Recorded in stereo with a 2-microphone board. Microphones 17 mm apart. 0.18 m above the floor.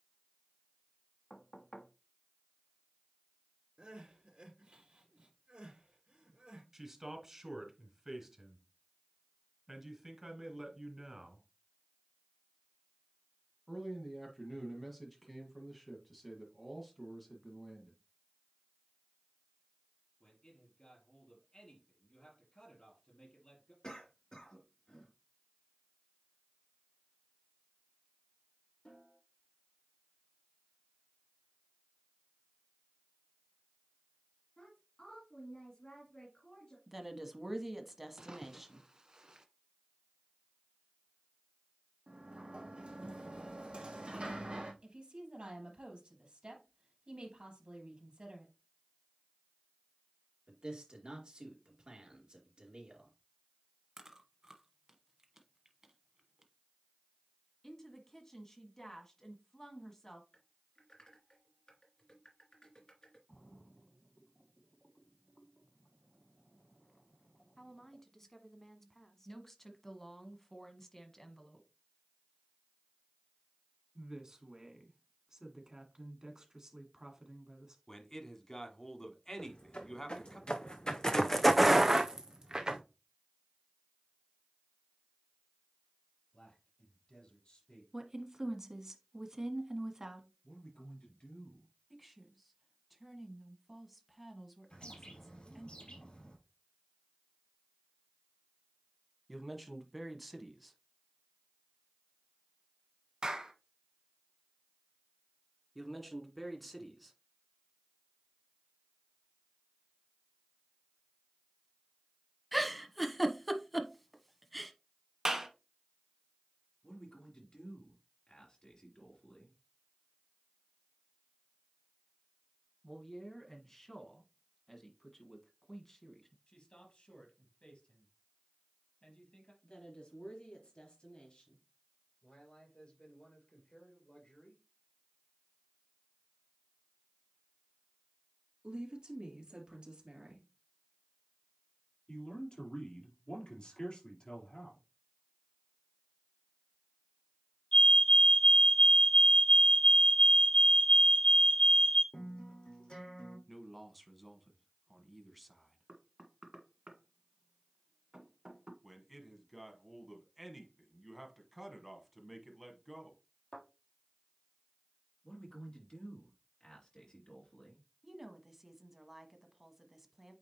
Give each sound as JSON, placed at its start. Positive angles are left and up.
{"t": 1.3, "sound": "knocking", "side_deg": 45, "distance_m": 1.1}
{"t": 3.8, "sound": "crying", "side_deg": -70, "distance_m": 3.5}
{"t": 6.7, "sound": "a man speaking", "side_deg": -20, "distance_m": 2.0}
{"t": 13.7, "sound": "a man speaking", "side_deg": 5, "distance_m": 1.6}
{"t": 20.2, "sound": "a man speaking", "side_deg": 50, "distance_m": 4.5}
{"t": 23.8, "sound": "a cough", "side_deg": 45, "distance_m": 3.0}
{"t": 28.9, "sound": "a snare drum", "side_deg": 60, "distance_m": 4.5}
{"t": 34.6, "sound": "a woman speaking", "side_deg": 45, "distance_m": 2.5}
{"t": 36.9, "sound": "a woman speaking", "side_deg": -10, "distance_m": 1.0}
{"t": 38.2, "sound": "a splash", "side_deg": -40, "distance_m": 0.8}
{"t": 42.1, "sound": "a sliding door", "side_deg": -85, "distance_m": 1.9}
{"t": 44.8, "sound": "a woman speaking", "side_deg": -75, "distance_m": 3.5}
{"t": 50.5, "sound": "a man speaking", "side_deg": -60, "distance_m": 3.0}
{"t": 54.0, "sound": "chewing", "side_deg": -25, "distance_m": 1.1}
{"t": 57.6, "sound": "a woman speaking", "side_deg": 25, "distance_m": 1.8}
{"t": 60.3, "sound": "typing on a keyboard", "side_deg": 45, "distance_m": 2.5}
{"t": 63.3, "sound": "a splash", "side_deg": 20, "distance_m": 1.0}
{"t": 67.6, "sound": "a woman speaking", "side_deg": 20, "distance_m": 1.2}
{"t": 69.2, "sound": "a woman speaking", "side_deg": 20, "distance_m": 1.2}
{"t": 74.0, "sound": "a woman speaking", "side_deg": -35, "distance_m": 1.6}
{"t": 77.9, "sound": "a man speaking", "side_deg": 30, "distance_m": 1.3}
{"t": 79.4, "sound": "footsteps", "side_deg": 85, "distance_m": 2.0}
{"t": 86.3, "sound": "a man speaking", "side_deg": 55, "distance_m": 5.0}
{"t": 87.9, "sound": "a woman speaking", "side_deg": -30, "distance_m": 1.2}
{"t": 90.4, "sound": "a man speaking", "side_deg": 70, "distance_m": 4.0}
{"t": 91.9, "sound": "a woman speaking", "side_deg": -5, "distance_m": 1.5}
{"t": 94.7, "sound": "a bird", "side_deg": 65, "distance_m": 3.5}
{"t": 99.3, "sound": "a man speaking", "side_deg": -5, "distance_m": 1.1}
{"t": 103.2, "sound": "a clap", "side_deg": -45, "distance_m": 1.3}
{"t": 105.8, "sound": "a man speaking", "side_deg": 0, "distance_m": 1.7}
{"t": 112.5, "sound": "a giggle", "side_deg": 0, "distance_m": 0.8}
{"t": 115.2, "sound": "a clap", "side_deg": -25, "distance_m": 1.1}
{"t": 116.8, "sound": "a man speaking", "side_deg": 45, "distance_m": 3.0}
{"t": 122.8, "sound": "a man speaking", "side_deg": 20, "distance_m": 1.5}
{"t": 126.5, "sound": "a man speaking", "side_deg": 70, "distance_m": 4.0}
{"t": 129.6, "sound": "a woman speaking", "side_deg": 65, "distance_m": 4.0}
{"t": 132.2, "sound": "a man speaking", "side_deg": 60, "distance_m": 3.5}
{"t": 138.6, "sound": "a woman speaking", "side_deg": -65, "distance_m": 3.0}
{"t": 142.1, "sound": "a man speaking", "side_deg": 55, "distance_m": 3.5}
{"t": 147.7, "sound": "a fire alarm", "side_deg": 45, "distance_m": 4.5}
{"t": 152.1, "sound": "a guitar", "side_deg": 60, "distance_m": 4.0}
{"t": 153.5, "sound": "a man speaking", "side_deg": 0, "distance_m": 1.2}
{"t": 155.9, "sound": "knocking", "side_deg": -40, "distance_m": 1.2}
{"t": 158.8, "sound": "a man speaking", "side_deg": 0, "distance_m": 1.1}
{"t": 163.5, "sound": "a thud", "side_deg": 60, "distance_m": 3.5}
{"t": 165.2, "sound": "a man speaking", "side_deg": 45, "distance_m": 2.5}
{"t": 168.0, "sound": "a woman speaking", "side_deg": -15, "distance_m": 1.0}